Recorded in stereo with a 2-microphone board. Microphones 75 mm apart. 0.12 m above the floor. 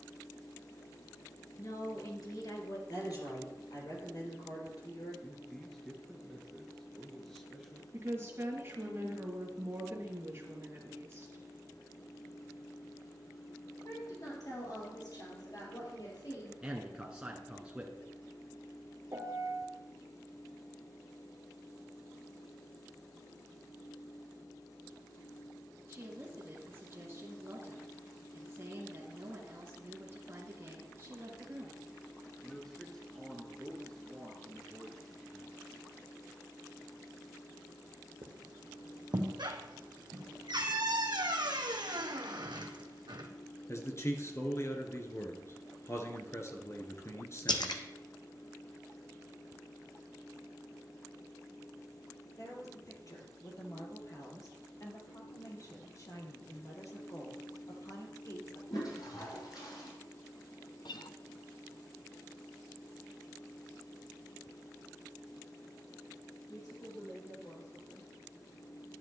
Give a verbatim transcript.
No, indeed I would. That is right. I recommend the cardinal to your... These different methods, what was special? Because Spanish women are worth more than English women, at least. Frank did not tell all of his chums about what he had seen. And he caught sight of Tom Swift. She elicited the suggestion of Lola, and saying that no one else knew where to find the game, she left the room. He was fixed on Logan's watch and the voice. As the chief slowly uttered these words, pausing impressively between each sentence, there was the picture with the marble palace and the proclamation shining in letters of gold upon its gates of the beautiful beloved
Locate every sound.
1.6 s a woman speaking: 45° left (ahead or behind), 1.5 m; by 2.8 s 60° left (ahead or behind), 2 m
2.9 s a woman speaking: 60° left (ahead or behind), 4 m
5.2 s a man speaking: 5° left (ahead or behind), 1.9 m
7.9 s a woman speaking: 35° right (ahead or behind), 2.5 m
13.8 s a woman speaking: 60° left (ahead or behind), 3.5 m
16.6 s a man speaking: 15° right (ahead or behind), 1.1 m
19.1 s a piano: 45° right (ahead or behind), 1.0 m
25.9 s a woman speaking: 30° right (ahead or behind), 2.0 m
32.4 s a man speaking: 10° left (ahead or behind), 1.8 m
38.2 s a squeak: 80° right, 1.2 m
43.7 s a man speaking: 40° left (ahead or behind), 1.4 m
47.5 s a splash: 75° left (ahead or behind), 0.9 m
52.4 s a woman speaking: 45° left (ahead or behind), 2.5 m
58.7 s a toilet flushing: 65° left (ahead or behind), 4 m
60.9 s a guitar: 80° left, 0.5 m
66.5 s a woman speaking: 60° left (ahead or behind), 3 m